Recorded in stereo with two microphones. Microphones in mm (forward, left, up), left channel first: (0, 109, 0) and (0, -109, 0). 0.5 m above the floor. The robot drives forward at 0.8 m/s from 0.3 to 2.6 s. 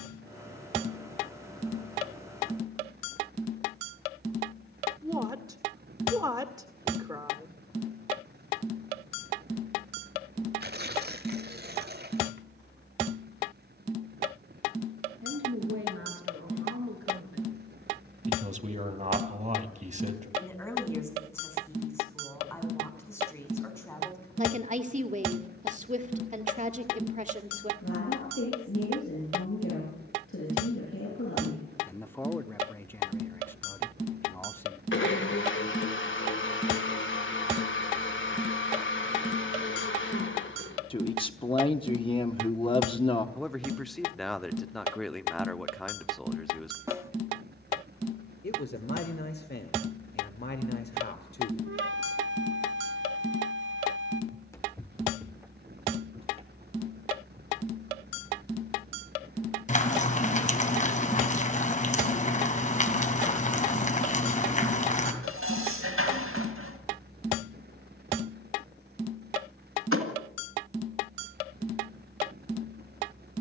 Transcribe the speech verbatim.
What? What? He cried. Send him away, master, or harm will come of it. Because we are not alike, he said. In the early years of the Tuskegee School, I walked the streets or traveled. Like an icy wave, a swift and tragic impression swept. Lava updates neighbors in Homegirl to the tune of Hail Columbia. Then the forward rep ray generator exploded, and all synced. To explain to him who loves not. However, he perceived now that it did not greatly matter what kind of soldiers he was. It was a mighty nice family, and a mighty nice house, too.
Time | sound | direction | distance
5.0 | a woman speaking | 20° right (ahead or behind) | 1.6 m
10.6 | tearing paper | 50° right (ahead or behind) | 0.9 m
15.2 | a woman speaking | 70° right (ahead or behind) | 6.5 m
18.3 | a man speaking | 35° right (ahead or behind) | 3 m
20.4 | a woman speaking | 10° left (ahead or behind) | 5.5 m
24.4 | a woman speaking | 35° right (ahead or behind) | 1.8 m
27.8 | a woman speaking | 75° left (ahead or behind) | 9.5 m
31.9 | a man speaking | 10° left (ahead or behind) | 0.8 m
34.9 | a blender | 65° left (ahead or behind) | 1.9 m
40.9 | a man speaking | 25° left (ahead or behind) | 1.1 m
43.4 | a man speaking | centre (ahead or behind) | 0.8 m
46.9 | a snare drum | 15° right (ahead or behind) | 1.2 m
48.4 | a man speaking | 50° left (ahead or behind) | 1.4 m
51.6 | a flute | 65° right (ahead or behind) | 0.7 m
54.3 | running footsteps | 20° left (ahead or behind) | 1.6 m
59.7 | frying | 35° left (ahead or behind) | 2.5 m
65.2 | dishes clattering | 80° right | 1.9 m
69.9 | a thud | 80° right | 2 m